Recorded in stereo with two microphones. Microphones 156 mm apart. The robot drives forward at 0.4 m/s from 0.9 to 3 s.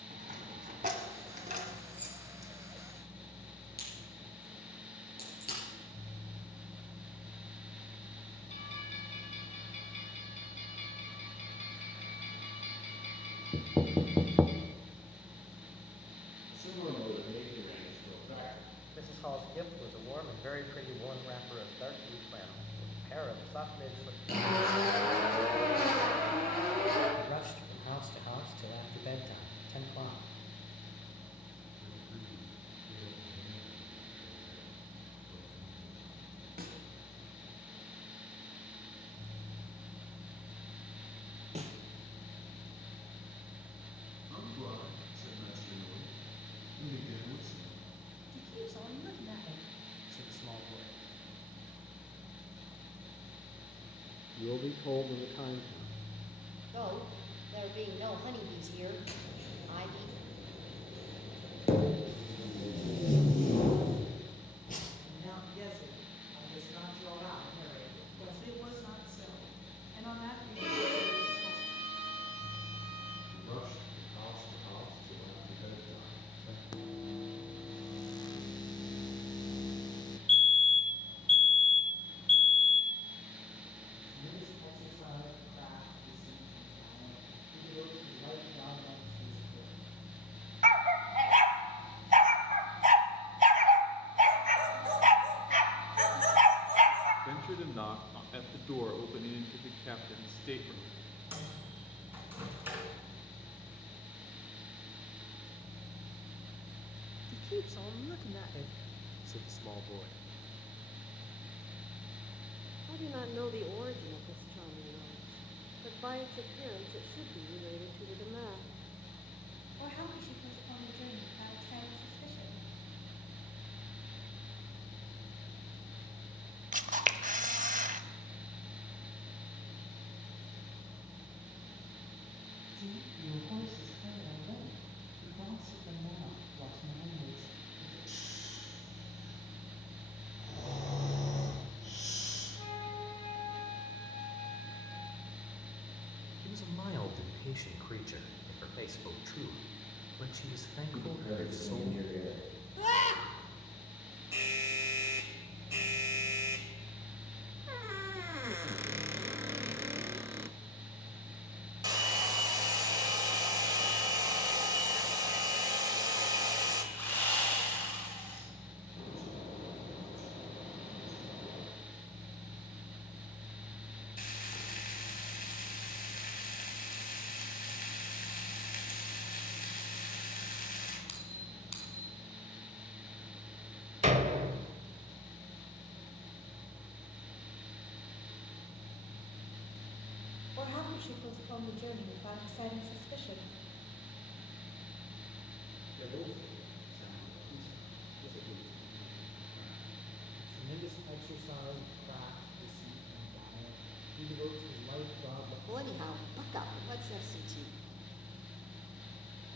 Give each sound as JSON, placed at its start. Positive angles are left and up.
{"t": 0.1, "sound": "a dropped coin", "side_deg": -60, "distance_m": 2.0}
{"t": 1.9, "sound": "keys jangling", "side_deg": 10, "distance_m": 2.5}
{"t": 3.8, "sound": "a crack", "side_deg": 85, "distance_m": 7.0}
{"t": 8.5, "sound": "a bell", "side_deg": 50, "distance_m": 4.5}
{"t": 13.5, "sound": "knocking", "side_deg": -10, "distance_m": 0.5}
{"t": 16.5, "sound": "a man speaking", "side_deg": 45, "distance_m": 5.0}
{"t": 18.9, "sound": "a man speaking", "side_deg": 10, "distance_m": 2.0}
{"t": 24.3, "sound": "a zipper", "side_deg": 80, "distance_m": 7.0}
{"t": 27.2, "sound": "a man speaking", "side_deg": 60, "distance_m": 1.9}
{"t": 31.8, "sound": "a man speaking", "side_deg": -10, "distance_m": 5.5}
{"t": 36.6, "sound": "a snare drum", "side_deg": -70, "distance_m": 2.5}
{"t": 41.5, "sound": "a snare drum", "side_deg": -45, "distance_m": 2.0}
{"t": 44.3, "sound": "a man speaking", "side_deg": -20, "distance_m": 4.0}
{"t": 48.3, "sound": "a man speaking", "side_deg": 0, "distance_m": 3.0}
{"t": 54.4, "sound": "a man speaking", "side_deg": 35, "distance_m": 0.8}
{"t": 56.7, "sound": "a woman speaking", "side_deg": -45, "distance_m": 2.0}
{"t": 59.1, "sound": "tapping", "side_deg": 40, "distance_m": 2.5}
{"t": 62.1, "sound": "tape being pulled", "side_deg": 55, "distance_m": 5.0}
{"t": 65.0, "sound": "a man speaking", "side_deg": 15, "distance_m": 7.5}
{"t": 68.4, "sound": "a woman speaking", "side_deg": 5, "distance_m": 3.5}
{"t": 70.5, "sound": "a violin", "side_deg": 45, "distance_m": 7.0}
{"t": 73.3, "sound": "a man speaking", "side_deg": 55, "distance_m": 7.0}
{"t": 76.7, "sound": "a microwave", "side_deg": 25, "distance_m": 0.6}
{"t": 80.3, "sound": "a fire alarm", "side_deg": 5, "distance_m": 1.7}
{"t": 83.9, "sound": "a man speaking", "side_deg": 35, "distance_m": 9.0}
{"t": 90.6, "sound": "a dog barking", "side_deg": -55, "distance_m": 1.1}
{"t": 97.2, "sound": "a man speaking", "side_deg": 10, "distance_m": 1.1}
{"t": 101.3, "sound": "a microwave", "side_deg": -15, "distance_m": 3.5}
{"t": 107.3, "sound": "a man speaking", "side_deg": 20, "distance_m": 0.8}
{"t": 112.9, "sound": "a woman speaking", "side_deg": -10, "distance_m": 1.1}
{"t": 119.8, "sound": "a woman speaking", "side_deg": 70, "distance_m": 2.5}
{"t": 126.7, "sound": "a camera shutter", "side_deg": -55, "distance_m": 0.7}
{"t": 132.8, "sound": "a woman speaking", "side_deg": -25, "distance_m": 2.5}
{"t": 138.1, "sound": "snoring", "side_deg": 50, "distance_m": 6.0}
{"t": 142.6, "sound": "a flute", "side_deg": 30, "distance_m": 2.5}
{"t": 146.4, "sound": "a man speaking", "side_deg": 25, "distance_m": 1.9}
{"t": 150.9, "sound": "a man speaking", "side_deg": 15, "distance_m": 7.0}
{"t": 152.8, "sound": "a scream", "side_deg": 50, "distance_m": 1.7}
{"t": 154.3, "sound": "an alarm", "side_deg": -15, "distance_m": 1.6}
{"t": 157.7, "sound": "a squeak", "side_deg": -15, "distance_m": 0.5}
{"t": 161.8, "sound": "a hair dryer", "side_deg": -25, "distance_m": 1.7}
{"t": 166.9, "sound": "sawing", "side_deg": 15, "distance_m": 4.5}
{"t": 169.0, "sound": "a bird", "side_deg": 50, "distance_m": 3.5}
{"t": 174.2, "sound": "frying", "side_deg": 65, "distance_m": 2.5}
{"t": 181.1, "sound": "a squeak", "side_deg": 40, "distance_m": 3.0}
{"t": 184.0, "sound": "a door slam", "side_deg": -50, "distance_m": 1.0}
{"t": 190.6, "sound": "a woman speaking", "side_deg": 40, "distance_m": 2.5}
{"t": 196.0, "sound": "a man speaking", "side_deg": 35, "distance_m": 7.5}
{"t": 200.4, "sound": "a man speaking", "side_deg": -50, "distance_m": 1.5}
{"t": 205.7, "sound": "a woman speaking", "side_deg": -25, "distance_m": 1.5}